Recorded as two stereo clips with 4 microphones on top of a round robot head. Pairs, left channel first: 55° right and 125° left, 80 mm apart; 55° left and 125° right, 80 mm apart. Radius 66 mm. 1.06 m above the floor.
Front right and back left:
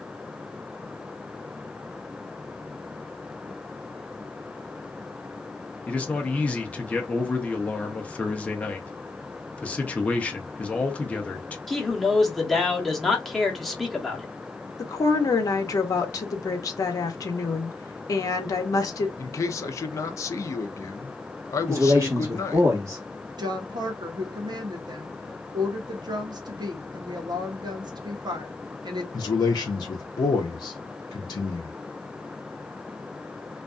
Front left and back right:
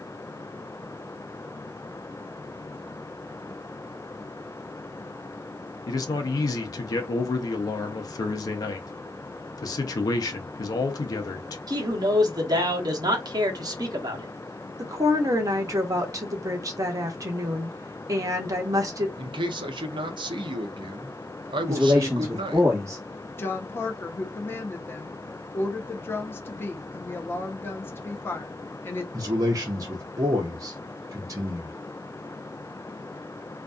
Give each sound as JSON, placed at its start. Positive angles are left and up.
{"t": 5.9, "sound": "a man speaking", "azimuth_deg": 15, "distance_m": 0.7}
{"t": 11.7, "sound": "a man speaking", "azimuth_deg": -140, "distance_m": 0.9}
{"t": 14.8, "sound": "a woman speaking", "azimuth_deg": -90, "distance_m": 0.7}
{"t": 19.2, "sound": "a man speaking", "azimuth_deg": -105, "distance_m": 0.5}
{"t": 21.7, "sound": "a man speaking", "azimuth_deg": 180, "distance_m": 1.1}
{"t": 23.4, "sound": "a woman speaking", "azimuth_deg": 110, "distance_m": 0.6}
{"t": 29.1, "sound": "a man speaking", "azimuth_deg": -85, "distance_m": 0.6}